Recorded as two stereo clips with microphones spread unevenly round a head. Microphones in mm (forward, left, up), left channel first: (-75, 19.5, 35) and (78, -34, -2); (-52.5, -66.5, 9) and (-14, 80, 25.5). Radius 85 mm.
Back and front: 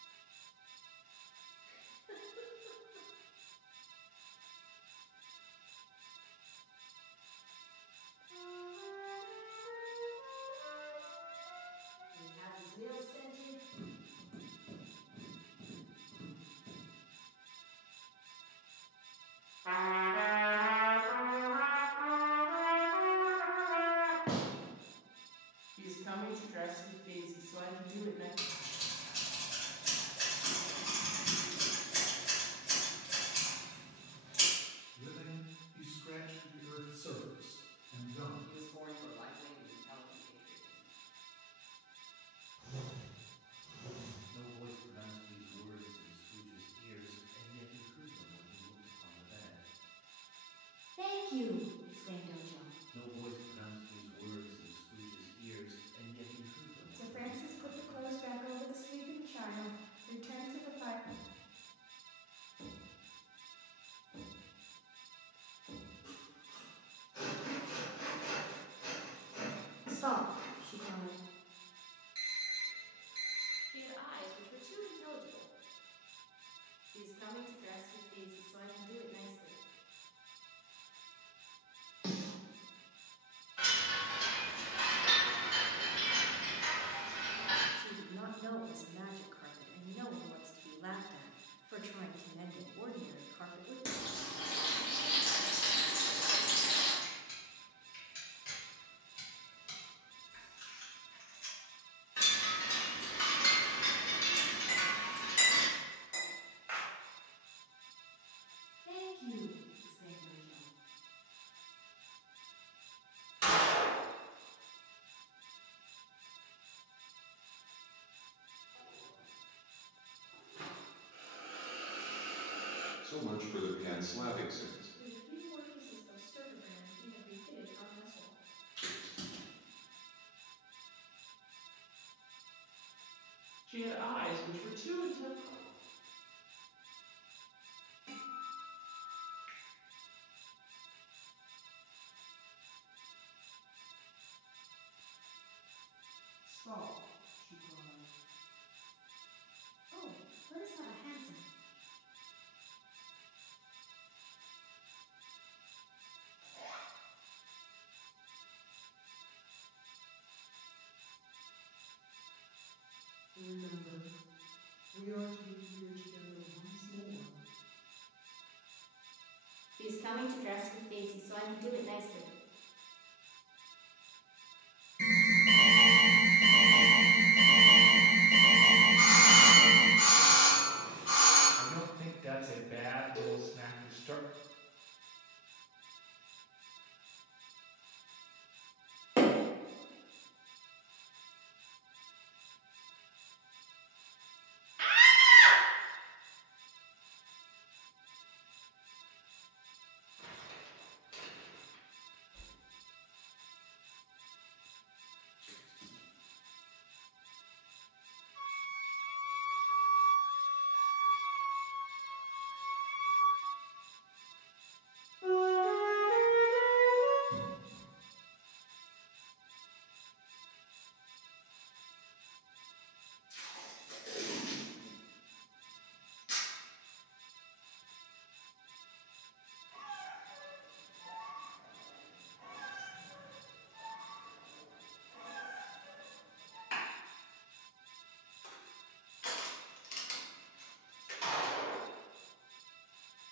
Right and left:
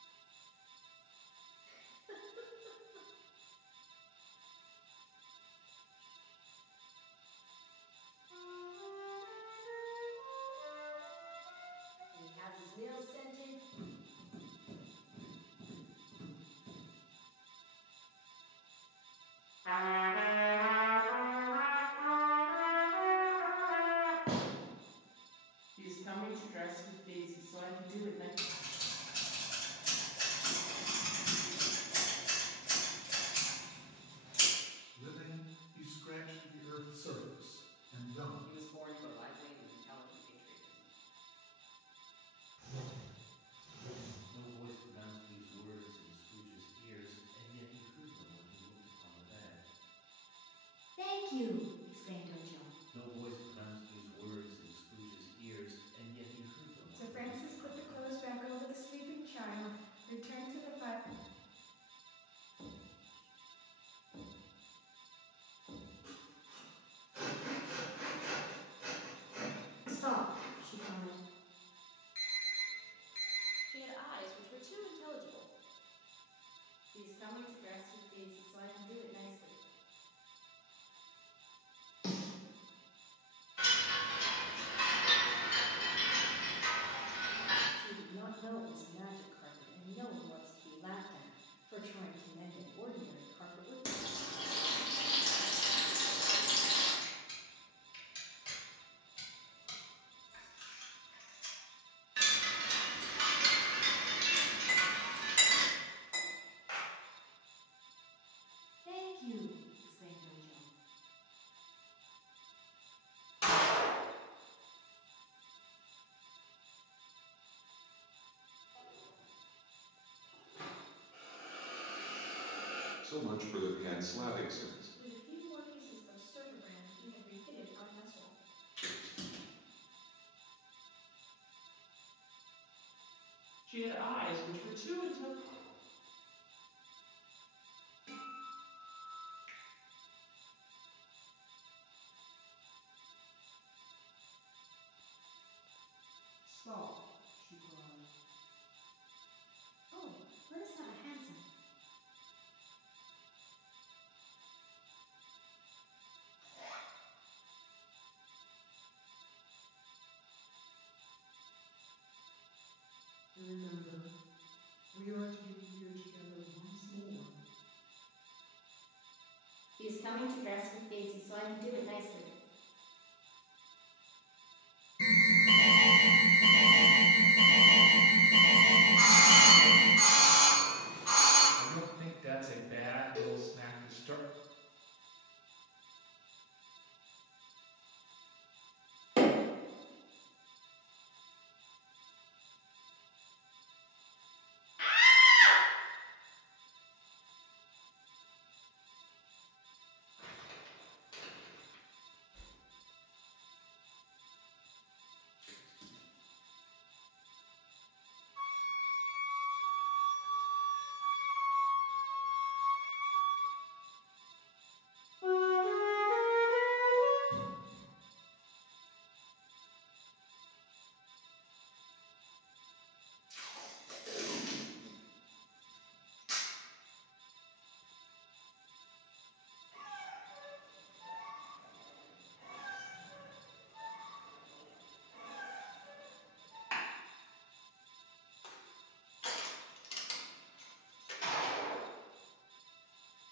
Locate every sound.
1.7 s a giggle: 120° left, 0.8 m
8.3 s a flute: 105° left, 1.1 m
12.1 s a woman speaking: 165° right, 1.5 m
13.7 s tapping: 30° left, 1.5 m
19.6 s a trumpet: 100° right, 0.9 m
24.3 s a gunshot: 90° left, 0.7 m
25.8 s a woman speaking: 45° right, 1.0 m
28.4 s scissors: 140° right, 1.5 m
35.0 s a man speaking: 125° right, 1.6 m
38.5 s a man speaking: 140° right, 1.0 m
42.6 s a whoosh: 65° left, 0.7 m
44.3 s a man speaking: 145° right, 1.8 m
51.0 s a woman speaking: 110° right, 0.8 m
52.9 s a man speaking: 120° left, 0.8 m
57.0 s a woman speaking: 75° right, 0.9 m
61.0 s a thud: 175° left, 1.4 m
66.0 s sawing: 140° left, 1.1 m
69.9 s a woman speaking: 105° right, 0.8 m
72.2 s an alarm: 85° right, 1.4 m
73.7 s a woman speaking: 175° right, 0.6 m
76.9 s a woman speaking: straight ahead, 0.6 m
82.0 s a snare drum: 115° right, 1.0 m
83.6 s a chime: 115° right, 1.9 m
87.8 s a woman speaking: 35° right, 0.5 m
93.8 s frying: 165° right, 0.8 m
97.0 s a camera shutter: 165° right, 1.5 m
102.2 s a chime: 85° left, 0.7 m
104.7 s a clink: 170° left, 1.5 m
106.7 s a clap: 120° right, 0.8 m
108.8 s a woman speaking: 155° left, 1.2 m
113.4 s a gunshot: 50° right, 1.8 m
118.8 s a drawer: 35° right, 0.9 m
121.1 s a hiss: 15° right, 0.6 m
123.0 s a man speaking: 120° left, 0.7 m
125.0 s a woman speaking: 160° right, 1.1 m
128.8 s a crack: 85° right, 1.3 m
133.7 s a woman speaking: 145° right, 1.5 m
135.4 s whispering: 5° right, 0.7 m
138.1 s a guitar: 60° left, 0.8 m
139.5 s a finger snap: 105° left, 0.6 m
146.5 s a woman speaking: 50° right, 1.6 m
149.9 s a woman speaking: 60° left, 1.1 m
156.4 s a zipper: 160° right, 1.4 m
163.3 s a woman speaking: 105° right, 1.2 m
169.8 s a woman speaking: 60° right, 0.6 m
175.0 s an alarm: 45° right, 0.9 m
179.0 s a doorbell: 170° left, 1.5 m
181.6 s a man speaking: 65° left, 0.8 m
183.2 s a cowbell: 130° left, 0.6 m
189.2 s hammering: 70° left, 0.8 m
194.8 s a scream: 65° right, 0.6 m
200.2 s crumpling: 165° right, 1.2 m
202.3 s a whoosh: 105° right, 1.1 m
205.4 s a crack: 175° right, 1.2 m
208.3 s a flute: 95° right, 1.6 m
215.2 s a flute: 160° right, 0.8 m
217.3 s a cough: 50° left, 0.6 m
223.3 s tape being pulled: 165° left, 1.2 m
229.7 s a squeak: 60° left, 1.0 m
236.7 s a clap: straight behind, 1.5 m
238.4 s crushing: 160° right, 0.6 m
241.2 s a gunshot: 75° right, 1.3 m